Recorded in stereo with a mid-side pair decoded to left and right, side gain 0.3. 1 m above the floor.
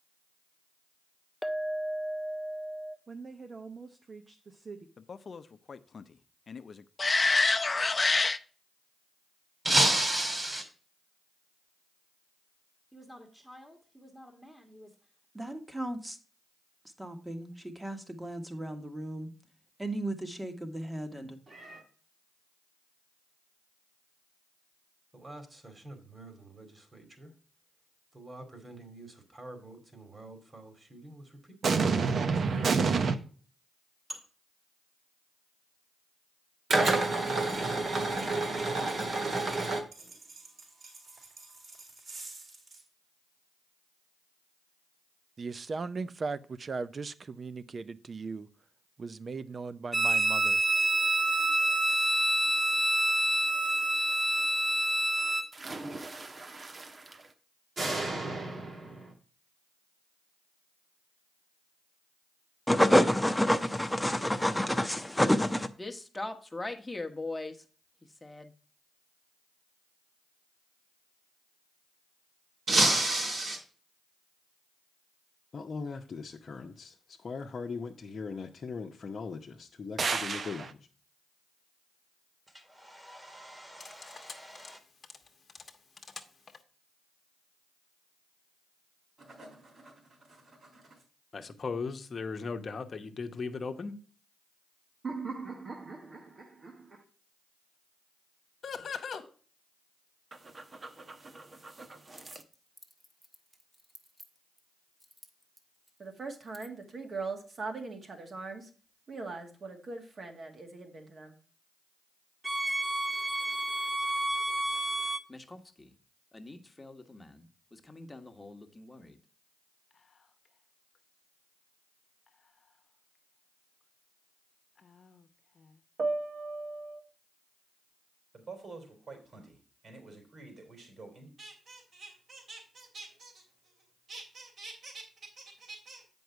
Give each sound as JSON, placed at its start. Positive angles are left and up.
{"t": 1.4, "sound": "a clink", "azimuth_deg": 5, "distance_m": 0.6}
{"t": 3.1, "sound": "a woman speaking", "azimuth_deg": -45, "distance_m": 0.8}
{"t": 5.0, "sound": "a man speaking", "azimuth_deg": 55, "distance_m": 0.5}
{"t": 7.0, "sound": "a shout", "azimuth_deg": 30, "distance_m": 0.7}
{"t": 9.7, "sound": "breaking glass", "azimuth_deg": -30, "distance_m": 2.0}
{"t": 12.9, "sound": "a woman speaking", "azimuth_deg": -10, "distance_m": 1.5}
{"t": 15.3, "sound": "a woman speaking", "azimuth_deg": -20, "distance_m": 1.5}
{"t": 21.5, "sound": "a cat meowing", "azimuth_deg": -50, "distance_m": 2.5}
{"t": 25.1, "sound": "a man speaking", "azimuth_deg": -35, "distance_m": 2.5}
{"t": 31.6, "sound": "an explosion", "azimuth_deg": -65, "distance_m": 0.8}
{"t": 34.1, "sound": "dishes clattering", "azimuth_deg": -45, "distance_m": 2.5}
{"t": 36.7, "sound": "a drill", "azimuth_deg": -60, "distance_m": 1.8}
{"t": 39.9, "sound": "a dropped coin", "azimuth_deg": -60, "distance_m": 4.0}
{"t": 45.4, "sound": "a man speaking", "azimuth_deg": -50, "distance_m": 0.5}
{"t": 49.9, "sound": "a violin", "azimuth_deg": -35, "distance_m": 2.5}
{"t": 55.5, "sound": "a splash", "azimuth_deg": -45, "distance_m": 1.0}
{"t": 57.8, "sound": "a door slam", "azimuth_deg": -55, "distance_m": 3.0}
{"t": 62.7, "sound": "writing", "azimuth_deg": 5, "distance_m": 0.7}
{"t": 65.8, "sound": "a woman speaking", "azimuth_deg": 15, "distance_m": 1.3}
{"t": 72.7, "sound": "breaking glass", "azimuth_deg": -70, "distance_m": 3.0}
{"t": 75.5, "sound": "a man speaking", "azimuth_deg": 55, "distance_m": 0.9}
{"t": 80.0, "sound": "a gunshot", "azimuth_deg": -55, "distance_m": 0.6}
{"t": 82.5, "sound": "a hair dryer", "azimuth_deg": -20, "distance_m": 1.7}
{"t": 83.8, "sound": "cutlery clinking", "azimuth_deg": 45, "distance_m": 1.1}
{"t": 89.2, "sound": "writing", "azimuth_deg": -65, "distance_m": 3.5}
{"t": 91.3, "sound": "a man speaking", "azimuth_deg": 50, "distance_m": 1.0}
{"t": 95.0, "sound": "laughter", "azimuth_deg": -55, "distance_m": 1.1}
{"t": 98.6, "sound": "laughter", "azimuth_deg": 65, "distance_m": 1.2}
{"t": 100.3, "sound": "breathing", "azimuth_deg": -40, "distance_m": 1.0}
{"t": 102.5, "sound": "keys jangling", "azimuth_deg": -15, "distance_m": 1.5}
{"t": 106.0, "sound": "a woman speaking", "azimuth_deg": -55, "distance_m": 1.9}
{"t": 112.4, "sound": "a violin", "azimuth_deg": -20, "distance_m": 1.2}
{"t": 115.3, "sound": "a man speaking", "azimuth_deg": 20, "distance_m": 1.4}
{"t": 119.9, "sound": "whispering", "azimuth_deg": 55, "distance_m": 1.0}
{"t": 126.0, "sound": "a piano", "azimuth_deg": -65, "distance_m": 0.8}
{"t": 128.3, "sound": "a man speaking", "azimuth_deg": -60, "distance_m": 4.0}
{"t": 131.4, "sound": "a squeak", "azimuth_deg": -65, "distance_m": 3.0}